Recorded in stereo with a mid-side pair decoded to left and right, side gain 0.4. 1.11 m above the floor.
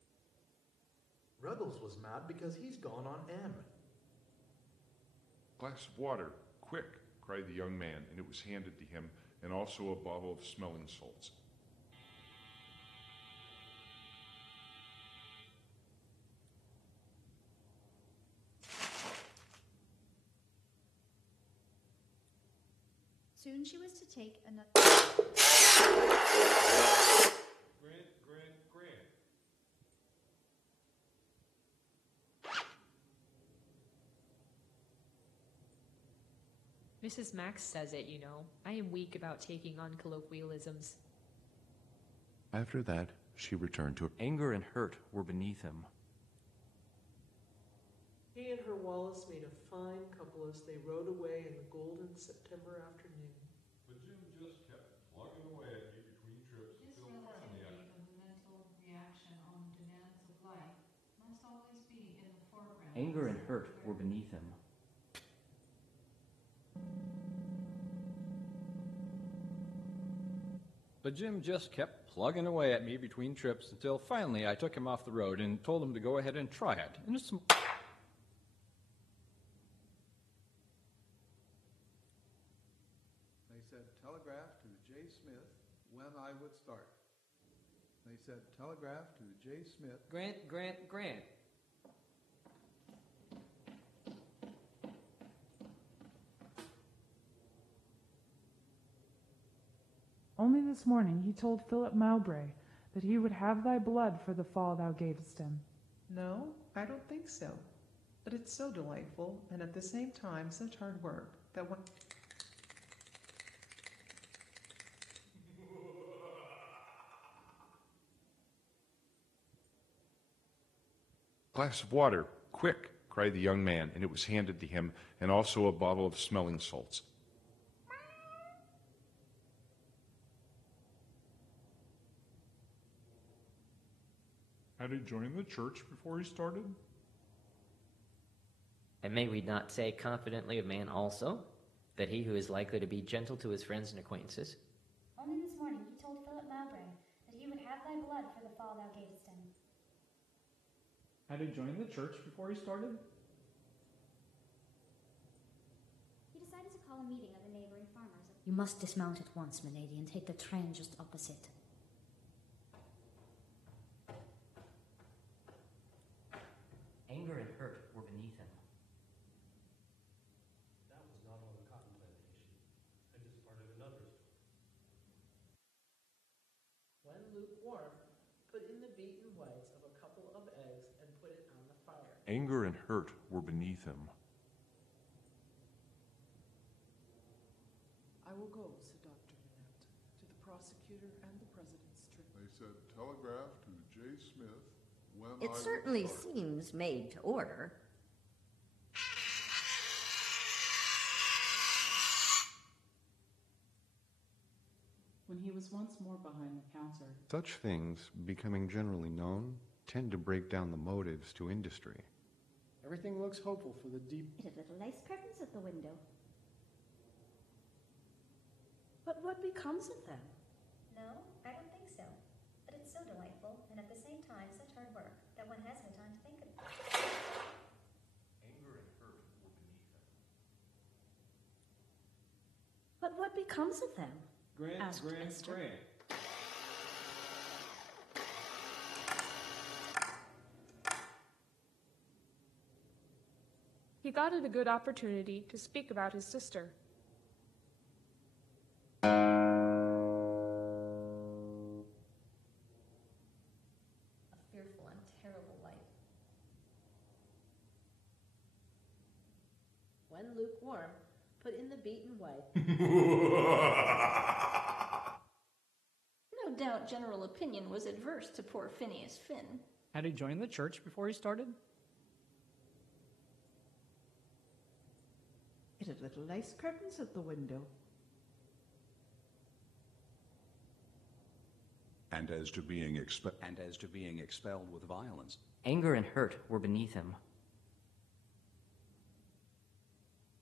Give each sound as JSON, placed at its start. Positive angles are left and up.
{"t": 1.4, "sound": "a man speaking", "azimuth_deg": 20, "distance_m": 3.5}
{"t": 5.6, "sound": "a man speaking", "azimuth_deg": -15, "distance_m": 1.6}
{"t": 11.9, "sound": "a buzzer", "azimuth_deg": -55, "distance_m": 7.0}
{"t": 18.6, "sound": "crumpling", "azimuth_deg": -20, "distance_m": 1.0}
{"t": 23.4, "sound": "a woman speaking", "azimuth_deg": 45, "distance_m": 1.7}
{"t": 24.8, "sound": "a camera shutter", "azimuth_deg": -20, "distance_m": 1.0}
{"t": 27.8, "sound": "a man speaking", "azimuth_deg": -70, "distance_m": 4.5}
{"t": 32.4, "sound": "a zipper", "azimuth_deg": -5, "distance_m": 0.6}
{"t": 37.0, "sound": "a woman speaking", "azimuth_deg": 65, "distance_m": 0.9}
{"t": 42.5, "sound": "a man speaking", "azimuth_deg": -30, "distance_m": 0.5}
{"t": 44.2, "sound": "a man speaking", "azimuth_deg": 10, "distance_m": 0.6}
{"t": 48.4, "sound": "a woman speaking", "azimuth_deg": 30, "distance_m": 3.5}
{"t": 53.9, "sound": "a man speaking", "azimuth_deg": 55, "distance_m": 5.0}
{"t": 56.7, "sound": "a woman speaking", "azimuth_deg": 65, "distance_m": 6.5}
{"t": 63.0, "sound": "a man speaking", "azimuth_deg": -30, "distance_m": 1.5}
{"t": 65.1, "sound": "chopping", "azimuth_deg": -25, "distance_m": 1.4}
{"t": 66.8, "sound": "typing on a keyboard", "azimuth_deg": -20, "distance_m": 1.5}
{"t": 71.0, "sound": "a man speaking", "azimuth_deg": 30, "distance_m": 0.7}
{"t": 77.5, "sound": "a clap", "azimuth_deg": 50, "distance_m": 1.0}
{"t": 83.5, "sound": "a man speaking", "azimuth_deg": 25, "distance_m": 2.5}
{"t": 88.0, "sound": "a man speaking", "azimuth_deg": 10, "distance_m": 1.3}
{"t": 90.1, "sound": "a man speaking", "azimuth_deg": -30, "distance_m": 1.6}
{"t": 91.8, "sound": "running footsteps", "azimuth_deg": -55, "distance_m": 6.5}
{"t": 96.6, "sound": "a snare drum", "azimuth_deg": -55, "distance_m": 1.3}
{"t": 100.4, "sound": "a woman speaking", "azimuth_deg": -15, "distance_m": 0.6}
{"t": 106.1, "sound": "a woman speaking", "azimuth_deg": 45, "distance_m": 1.9}
{"t": 111.9, "sound": "a finger snap", "azimuth_deg": -10, "distance_m": 1.9}
{"t": 115.3, "sound": "laughter", "azimuth_deg": -45, "distance_m": 5.0}
{"t": 121.5, "sound": "a man speaking", "azimuth_deg": 35, "distance_m": 0.6}
{"t": 127.9, "sound": "a cat meowing", "azimuth_deg": -20, "distance_m": 2.0}
{"t": 134.8, "sound": "a man speaking", "azimuth_deg": 30, "distance_m": 1.2}
{"t": 139.0, "sound": "a man speaking", "azimuth_deg": -25, "distance_m": 1.1}
{"t": 145.2, "sound": "a woman speaking", "azimuth_deg": -50, "distance_m": 7.0}
{"t": 151.3, "sound": "a man speaking", "azimuth_deg": -35, "distance_m": 2.0}
{"t": 156.3, "sound": "a woman speaking", "azimuth_deg": 45, "distance_m": 3.0}
{"t": 158.5, "sound": "a woman speaking", "azimuth_deg": 60, "distance_m": 1.6}
{"t": 162.7, "sound": "running footsteps", "azimuth_deg": 70, "distance_m": 5.0}
{"t": 167.1, "sound": "a man speaking", "azimuth_deg": -65, "distance_m": 5.5}
{"t": 170.8, "sound": "a man speaking", "azimuth_deg": -55, "distance_m": 6.5}
{"t": 177.0, "sound": "a woman speaking", "azimuth_deg": -60, "distance_m": 5.0}
{"t": 182.3, "sound": "a man speaking", "azimuth_deg": 40, "distance_m": 0.7}
{"t": 188.2, "sound": "a woman speaking", "azimuth_deg": 0, "distance_m": 2.5}
{"t": 192.3, "sound": "a man speaking", "azimuth_deg": 45, "distance_m": 2.5}
{"t": 195.4, "sound": "a woman speaking", "azimuth_deg": -30, "distance_m": 1.0}
{"t": 198.9, "sound": "cutlery clinking", "azimuth_deg": 55, "distance_m": 0.8}
{"t": 205.3, "sound": "a woman speaking", "azimuth_deg": -20, "distance_m": 2.5}
{"t": 207.3, "sound": "a man speaking", "azimuth_deg": 10, "distance_m": 0.6}
{"t": 212.8, "sound": "a man speaking", "azimuth_deg": -15, "distance_m": 2.0}
{"t": 214.4, "sound": "a woman speaking", "azimuth_deg": -30, "distance_m": 1.5}
{"t": 219.1, "sound": "a woman speaking", "azimuth_deg": 0, "distance_m": 2.5}
{"t": 220.9, "sound": "a woman speaking", "azimuth_deg": 45, "distance_m": 4.5}
{"t": 226.6, "sound": "a splash", "azimuth_deg": -35, "distance_m": 4.0}
{"t": 228.4, "sound": "a man speaking", "azimuth_deg": 60, "distance_m": 5.0}
{"t": 233.0, "sound": "a woman speaking", "azimuth_deg": -60, "distance_m": 1.6}
{"t": 234.6, "sound": "a man speaking", "azimuth_deg": -50, "distance_m": 2.0}
{"t": 236.0, "sound": "a blender", "azimuth_deg": 65, "distance_m": 0.6}
{"t": 238.9, "sound": "tapping", "azimuth_deg": 20, "distance_m": 3.5}
{"t": 244.0, "sound": "a woman speaking", "azimuth_deg": -60, "distance_m": 0.6}
{"t": 249.0, "sound": "a guitar", "azimuth_deg": 40, "distance_m": 1.7}
{"t": 254.3, "sound": "a woman speaking", "azimuth_deg": -35, "distance_m": 5.0}
{"t": 260.1, "sound": "a woman speaking", "azimuth_deg": 15, "distance_m": 3.0}
{"t": 262.6, "sound": "laughter", "azimuth_deg": 0, "distance_m": 0.8}
{"t": 266.3, "sound": "a woman speaking", "azimuth_deg": -25, "distance_m": 2.5}
{"t": 269.9, "sound": "a man speaking", "azimuth_deg": -40, "distance_m": 0.6}
{"t": 275.8, "sound": "a woman speaking", "azimuth_deg": 25, "distance_m": 1.5}
{"t": 282.1, "sound": "a man speaking", "azimuth_deg": -50, "distance_m": 0.7}
{"t": 283.4, "sound": "a man speaking", "azimuth_deg": 35, "distance_m": 0.8}
{"t": 285.6, "sound": "a man speaking", "azimuth_deg": 70, "distance_m": 0.7}